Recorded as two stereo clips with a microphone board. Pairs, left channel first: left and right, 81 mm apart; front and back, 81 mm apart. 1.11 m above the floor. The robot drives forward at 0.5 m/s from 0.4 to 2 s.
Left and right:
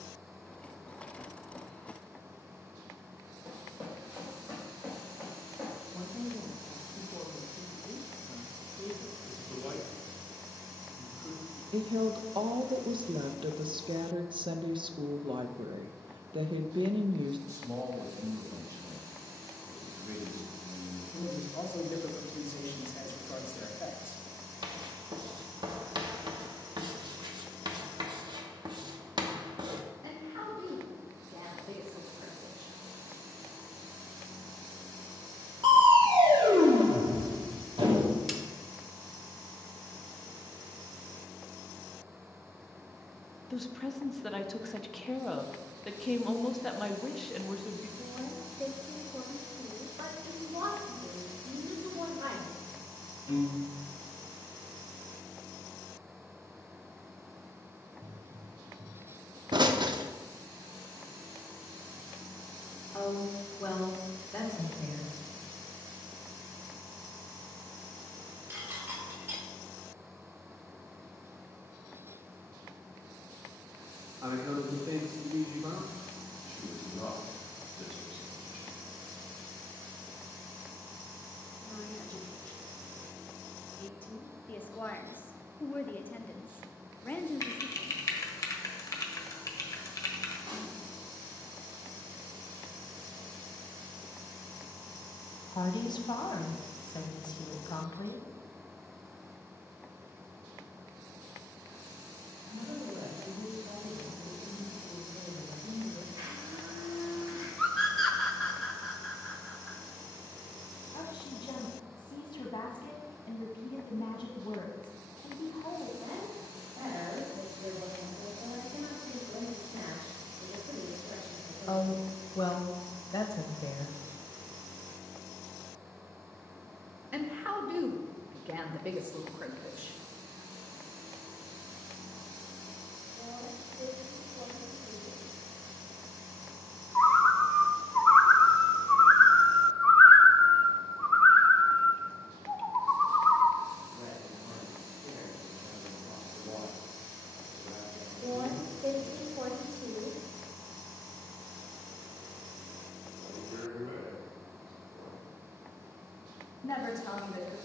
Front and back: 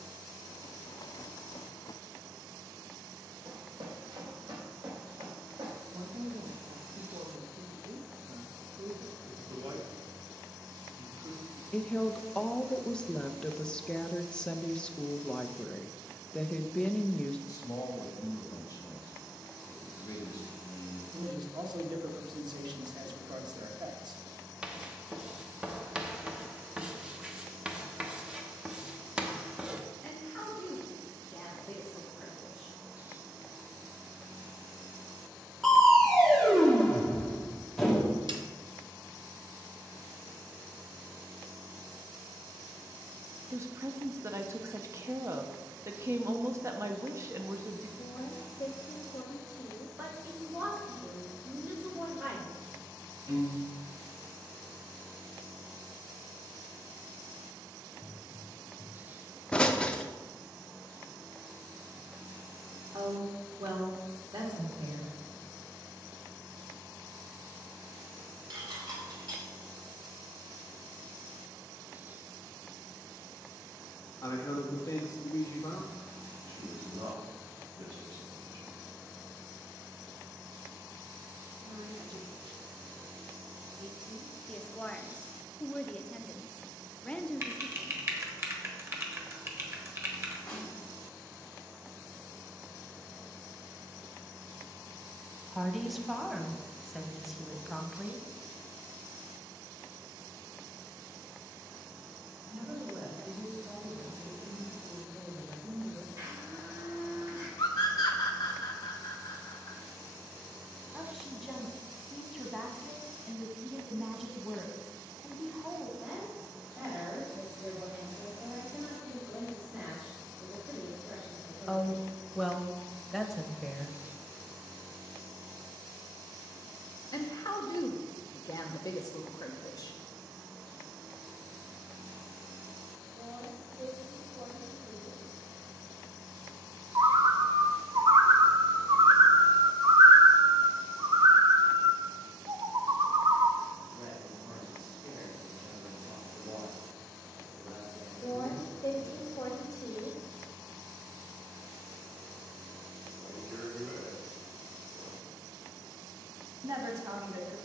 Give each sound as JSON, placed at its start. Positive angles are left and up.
{"t": 3.5, "sound": "running footsteps", "azimuth_deg": -155, "distance_m": 2.0}
{"t": 5.9, "sound": "a woman speaking", "azimuth_deg": -170, "distance_m": 0.9}
{"t": 9.2, "sound": "a man speaking", "azimuth_deg": 170, "distance_m": 2.0}
{"t": 11.7, "sound": "a woman speaking", "azimuth_deg": -80, "distance_m": 0.5}
{"t": 17.5, "sound": "a man speaking", "azimuth_deg": -45, "distance_m": 1.8}
{"t": 21.1, "sound": "a man speaking", "azimuth_deg": 150, "distance_m": 1.0}
{"t": 24.6, "sound": "writing", "azimuth_deg": -105, "distance_m": 0.8}
{"t": 30.0, "sound": "a woman speaking", "azimuth_deg": -90, "distance_m": 2.0}
{"t": 35.6, "sound": "crushing", "azimuth_deg": -85, "distance_m": 1.3}
{"t": 38.3, "sound": "a snare drum", "azimuth_deg": 180, "distance_m": 0.9}
{"t": 43.5, "sound": "a woman speaking", "azimuth_deg": 180, "distance_m": 0.8}
{"t": 48.0, "sound": "a woman speaking", "azimuth_deg": -15, "distance_m": 0.8}
{"t": 50.0, "sound": "a woman speaking", "azimuth_deg": -115, "distance_m": 2.5}
{"t": 53.3, "sound": "a piano", "azimuth_deg": -145, "distance_m": 3.5}
{"t": 58.0, "sound": "a pop", "azimuth_deg": -75, "distance_m": 0.6}
{"t": 62.9, "sound": "a woman speaking", "azimuth_deg": 165, "distance_m": 2.0}
{"t": 68.5, "sound": "dishes clattering", "azimuth_deg": -150, "distance_m": 2.0}
{"t": 74.2, "sound": "a man speaking", "azimuth_deg": -45, "distance_m": 1.4}
{"t": 76.4, "sound": "a man speaking", "azimuth_deg": 180, "distance_m": 3.5}
{"t": 81.6, "sound": "a woman speaking", "azimuth_deg": 155, "distance_m": 1.4}
{"t": 84.5, "sound": "a woman speaking", "azimuth_deg": 60, "distance_m": 0.6}
{"t": 87.4, "sound": "typing on a keyboard", "azimuth_deg": 130, "distance_m": 1.2}
{"t": 90.5, "sound": "a snare drum", "azimuth_deg": -75, "distance_m": 2.5}
{"t": 95.5, "sound": "a woman speaking", "azimuth_deg": 90, "distance_m": 0.9}
{"t": 102.5, "sound": "a woman speaking", "azimuth_deg": -105, "distance_m": 2.5}
{"t": 106.2, "sound": "a blender", "azimuth_deg": -130, "distance_m": 3.0}
{"t": 107.6, "sound": "a scream", "azimuth_deg": 10, "distance_m": 0.6}
{"t": 110.9, "sound": "a woman speaking", "azimuth_deg": 100, "distance_m": 0.9}
{"t": 116.0, "sound": "a woman speaking", "azimuth_deg": -110, "distance_m": 2.0}
{"t": 121.7, "sound": "a woman speaking", "azimuth_deg": 90, "distance_m": 0.8}
{"t": 127.1, "sound": "a woman speaking", "azimuth_deg": -25, "distance_m": 0.6}
{"t": 133.1, "sound": "a woman speaking", "azimuth_deg": -120, "distance_m": 4.0}
{"t": 136.9, "sound": "a bird", "azimuth_deg": 160, "distance_m": 0.6}
{"t": 143.8, "sound": "a man speaking", "azimuth_deg": -140, "distance_m": 2.5}
{"t": 148.2, "sound": "a woman speaking", "azimuth_deg": -40, "distance_m": 1.8}
{"t": 153.2, "sound": "a man speaking", "azimuth_deg": -105, "distance_m": 3.5}
{"t": 156.6, "sound": "a woman speaking", "azimuth_deg": 140, "distance_m": 1.7}